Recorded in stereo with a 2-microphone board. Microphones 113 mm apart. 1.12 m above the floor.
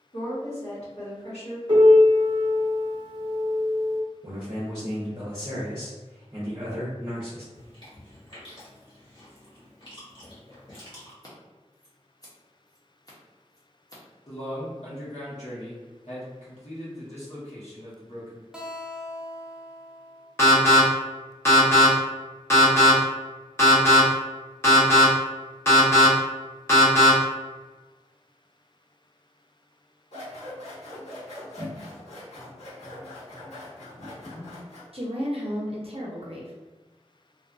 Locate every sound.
0.1 s a woman speaking: 60° left (ahead or behind), 1.4 m
1.7 s a piano: 40° right (ahead or behind), 0.8 m
4.2 s a man speaking: 35° right (ahead or behind), 0.6 m
7.5 s chewing: 45° left (ahead or behind), 1.3 m
11.2 s scissors: 30° left (ahead or behind), 0.8 m
14.3 s a man speaking: 70° left (ahead or behind), 1.1 m
18.5 s a guitar: 5° right (ahead or behind), 0.5 m
20.4 s an alarm: 25° left (ahead or behind), 0.9 m
30.1 s scissors: 65° left (ahead or behind), 1.4 m
34.9 s a woman speaking: 55° right (ahead or behind), 0.7 m